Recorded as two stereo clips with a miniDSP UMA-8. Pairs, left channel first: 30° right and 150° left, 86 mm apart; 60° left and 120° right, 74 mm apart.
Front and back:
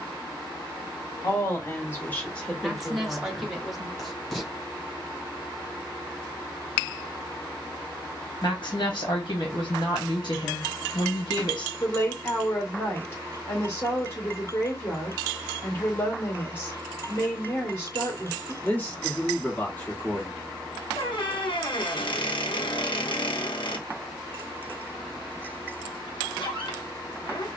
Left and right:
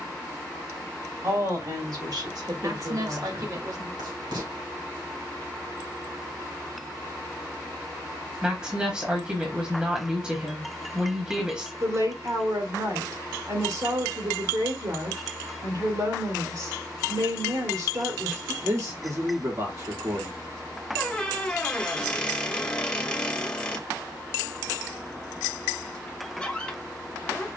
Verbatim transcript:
All ends wishes have been forgotten. That's next argument with me. Maxineff's argument was not new to him. When he gave it the late hour of night, and the solitude of the graveyard, and her loneliness, made Mary start with... This is a LibriVox recording.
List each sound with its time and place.
1.2 s a woman speaking: 75° right, 1.9 m; by 3.5 s 130° right, 1.9 m
2.6 s a woman speaking: 120° right, 1.6 m
4.0 s writing: 115° right, 2.5 m
8.4 s a woman speaking: 45° right, 1.4 m
11.8 s a woman speaking: 95° right, 2 m
18.6 s a man speaking: 90° right, 1.7 m
21.0 s a squeak: 15° right, 1.0 m